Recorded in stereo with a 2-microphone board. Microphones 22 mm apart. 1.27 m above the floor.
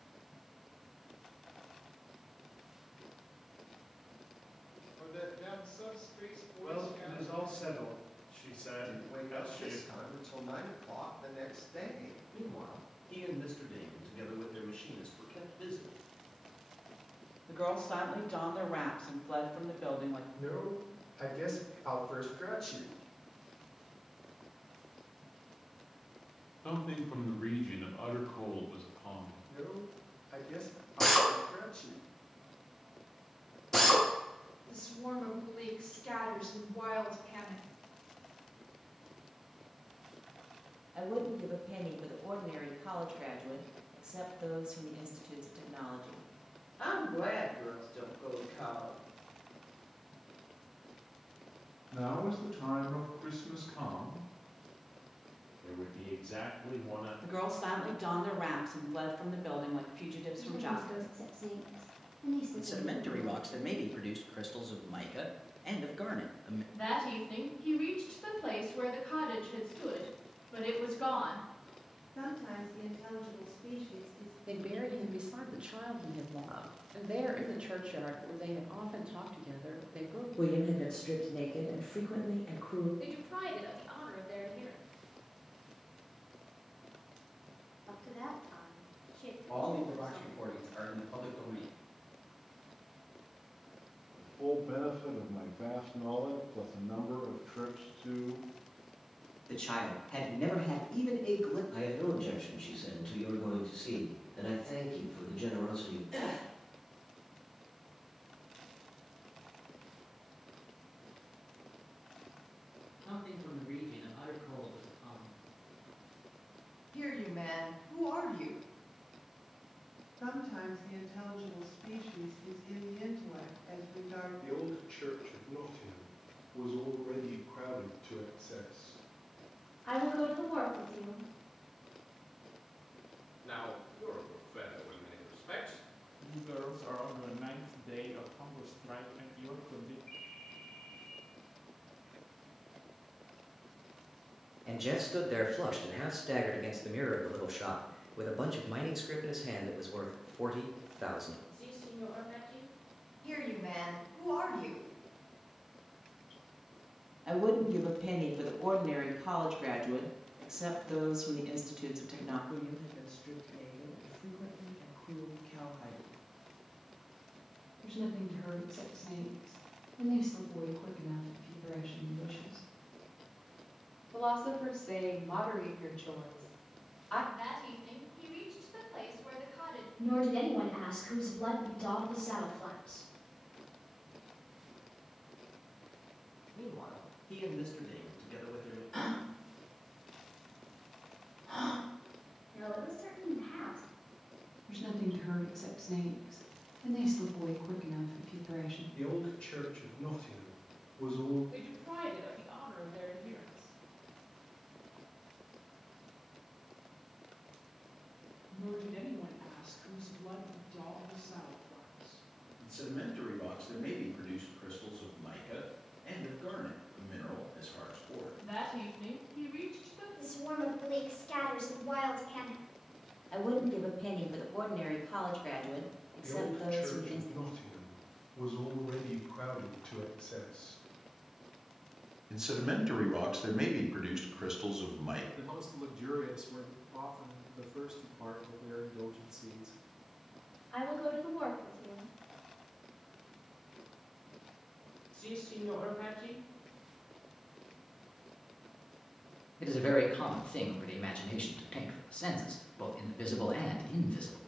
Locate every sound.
5.0 s a woman speaking: 25° left (ahead or behind), 0.6 m; by 7.6 s 80° left, 2.5 m
6.6 s a man speaking: 75° left (ahead or behind), 1.1 m
8.8 s a man speaking: 35° left (ahead or behind), 0.7 m
12.3 s a man speaking: 55° left (ahead or behind), 1.2 m
17.5 s a woman speaking: 60° left (ahead or behind), 1.0 m
20.4 s a man speaking: 30° left (ahead or behind), 1.0 m
26.6 s a man speaking: 70° left (ahead or behind), 0.8 m
29.5 s a man speaking: 45° left (ahead or behind), 0.8 m
31.0 s a drill: 20° left (ahead or behind), 0.8 m
34.7 s a woman speaking: 70° left (ahead or behind), 1.8 m
41.0 s a woman speaking: 45° right (ahead or behind), 0.5 m
46.8 s a woman speaking: 75° left (ahead or behind), 0.8 m
51.9 s a man speaking: 25° left (ahead or behind), 0.9 m
55.6 s a man speaking: 50° left (ahead or behind), 1.1 m
57.2 s a woman speaking: 10° left (ahead or behind), 0.9 m
60.4 s a woman speaking: 70° left (ahead or behind), 1.7 m
62.5 s a man speaking: 5° left (ahead or behind), 0.5 m
66.7 s a woman speaking: 65° left (ahead or behind), 1.6 m
72.2 s a woman speaking: 75° left (ahead or behind), 1.1 m
74.5 s a woman speaking: 50° right (ahead or behind), 0.5 m
80.4 s a woman speaking: 55° left (ahead or behind), 0.5 m
83.0 s a woman speaking: centre (ahead or behind), 0.8 m
87.9 s a woman speaking: 70° left (ahead or behind), 1.6 m
89.5 s a man speaking: 65° left (ahead or behind), 1.6 m
94.2 s a man speaking: 10° left (ahead or behind), 0.7 m
99.5 s a man speaking: 50° left (ahead or behind), 0.9 m
101.7 s a man speaking: 70° left (ahead or behind), 1.0 m
106.1 s a gasp: 30° left (ahead or behind), 1.1 m
113.0 s a man speaking: 60° left (ahead or behind), 1.7 m
116.9 s a woman speaking: 85° left, 0.9 m
120.2 s a woman speaking: 50° left (ahead or behind), 1.3 m
124.4 s a man speaking: 75° left (ahead or behind), 1.9 m
129.8 s a woman speaking: 90° left, 1.3 m
133.4 s a man speaking: 70° left (ahead or behind), 1.9 m
136.2 s a woman speaking: centre (ahead or behind), 0.7 m
140.1 s a ringtone: 65° left (ahead or behind), 1.6 m
144.7 s a man speaking: 10° right (ahead or behind), 0.6 m
151.5 s a man speaking: 70° left (ahead or behind), 1.4 m
153.2 s a woman speaking: 50° left (ahead or behind), 1.3 m
157.3 s a woman speaking: 25° right (ahead or behind), 0.8 m
162.5 s a woman speaking: 35° left (ahead or behind), 0.5 m
167.8 s a woman speaking: 35° left (ahead or behind), 0.8 m
174.1 s a woman speaking: 85° left, 1.6 m
177.3 s a woman speaking: 15° right (ahead or behind), 1.0 m
180.0 s a woman speaking: 65° left (ahead or behind), 1.4 m
186.5 s a man speaking: 60° left (ahead or behind), 1.6 m
188.9 s a gasp: 35° left (ahead or behind), 1.1 m
192.5 s a woman speaking: 85° left, 1.9 m
194.7 s a woman speaking: 15° left (ahead or behind), 1.1 m
198.9 s a man speaking: 65° left (ahead or behind), 1.2 m
201.5 s a woman speaking: 40° right (ahead or behind), 0.7 m
208.5 s a woman speaking: 50° left (ahead or behind), 1.5 m
212.6 s a man speaking: 70° left (ahead or behind), 1.4 m
218.4 s a woman speaking: 35° left (ahead or behind), 0.7 m
220.2 s a woman speaking: 65° left (ahead or behind), 1.7 m
223.3 s a woman speaking: 30° left (ahead or behind), 0.8 m
226.2 s a man speaking: 50° left (ahead or behind), 1.0 m
232.3 s a man speaking: 20° right (ahead or behind), 0.6 m
235.4 s a man speaking: 30° right (ahead or behind), 0.8 m
240.7 s a woman speaking: 85° left, 1.8 m
245.1 s a man speaking: 60° left (ahead or behind), 1.1 m
249.6 s a man speaking: 65° left (ahead or behind), 0.7 m